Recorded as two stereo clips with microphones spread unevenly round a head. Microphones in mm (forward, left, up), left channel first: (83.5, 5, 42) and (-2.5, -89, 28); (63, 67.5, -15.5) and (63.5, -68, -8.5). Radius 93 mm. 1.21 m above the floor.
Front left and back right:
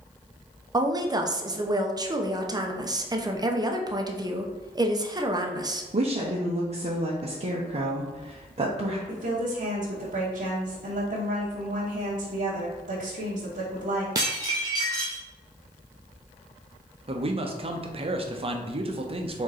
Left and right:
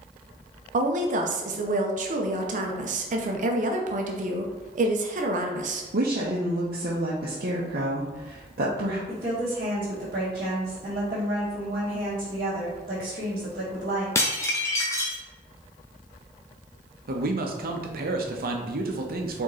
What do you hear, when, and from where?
0.7 s a woman speaking: 85° right, 0.7 m
5.9 s a woman speaking: 105° right, 0.8 m
9.1 s a woman speaking: 140° right, 1.3 m
14.2 s dishes clattering: 160° left, 0.5 m
17.1 s a man speaking: 85° right, 0.8 m